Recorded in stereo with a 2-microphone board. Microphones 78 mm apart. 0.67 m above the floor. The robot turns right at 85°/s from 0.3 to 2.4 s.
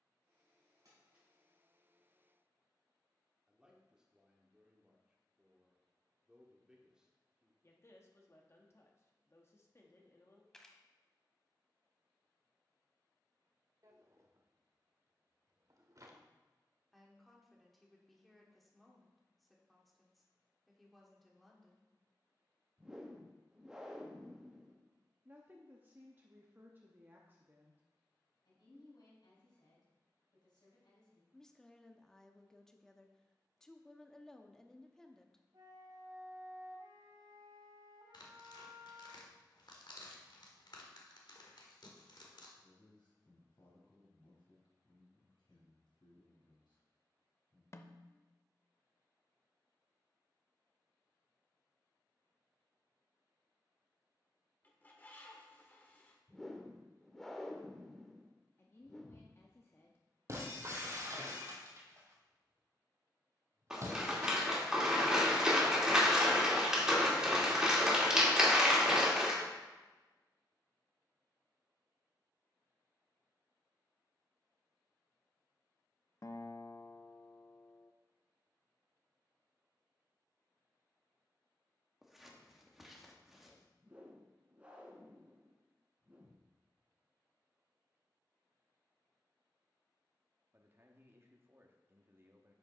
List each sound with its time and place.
0.8 s crumpling: 45° right (ahead or behind), 4 m; by 1.2 s 10° right (ahead or behind), 4 m
3.5 s a man speaking: 10° right (ahead or behind), 1.6 m
7.6 s a man speaking: 35° left (ahead or behind), 1.2 m
10.5 s a camera shutter: 5° left (ahead or behind), 1.0 m
13.8 s a drawer: 45° right (ahead or behind), 0.9 m
16.9 s a woman speaking: centre (ahead or behind), 1.7 m
22.8 s a whoosh: 10° right (ahead or behind), 1.1 m
25.2 s a woman speaking: 30° right (ahead or behind), 0.8 m
28.4 s a woman speaking: 65° left (ahead or behind), 4.5 m
31.3 s a woman speaking: 5° left (ahead or behind), 0.7 m
35.5 s a flute: 65° right (ahead or behind), 1.9 m
38.1 s tearing paper: 75° left (ahead or behind), 1.4 m
42.6 s a man speaking: 80° left, 3.5 m
47.7 s a snare drum: 35° left (ahead or behind), 0.5 m
54.6 s a bird: 25° left (ahead or behind), 1.1 m
56.3 s a whoosh: 5° left (ahead or behind), 1.0 m
58.6 s a woman speaking: 35° left (ahead or behind), 0.8 m
60.3 s breaking glass: 40° right (ahead or behind), 1.7 m
63.7 s a rattle: 10° right (ahead or behind), 2.5 m
76.2 s a guitar: 40° left (ahead or behind), 0.6 m
82.0 s scissors: 5° right (ahead or behind), 1.1 m
83.8 s a whoosh: 20° right (ahead or behind), 1.8 m
90.5 s a man speaking: 30° right (ahead or behind), 1.0 m